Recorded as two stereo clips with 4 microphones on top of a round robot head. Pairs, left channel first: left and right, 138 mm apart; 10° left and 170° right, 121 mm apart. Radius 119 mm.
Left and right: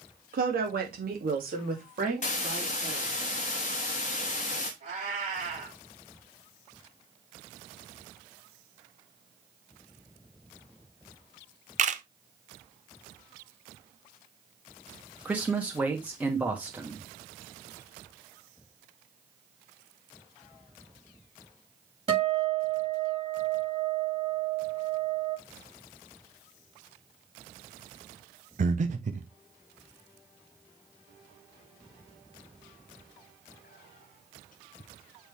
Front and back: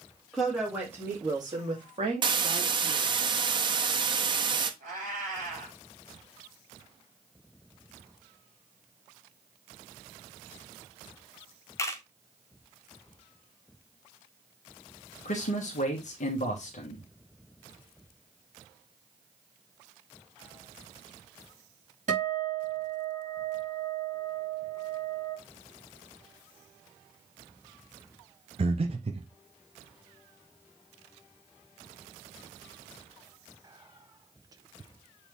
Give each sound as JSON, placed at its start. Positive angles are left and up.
{"t": 0.3, "sound": "a woman speaking", "azimuth_deg": -80, "distance_m": 2.5}
{"t": 2.2, "sound": "a hiss", "azimuth_deg": 140, "distance_m": 1.1}
{"t": 4.8, "sound": "a cat meowing", "azimuth_deg": -135, "distance_m": 4.5}
{"t": 11.8, "sound": "a camera shutter", "azimuth_deg": -60, "distance_m": 0.9}
{"t": 15.2, "sound": "a man speaking", "azimuth_deg": -10, "distance_m": 1.6}
{"t": 22.1, "sound": "a guitar", "azimuth_deg": -145, "distance_m": 3.5}
{"t": 28.6, "sound": "breathing", "azimuth_deg": -130, "distance_m": 0.9}
{"t": 33.6, "sound": "whispering", "azimuth_deg": 125, "distance_m": 0.7}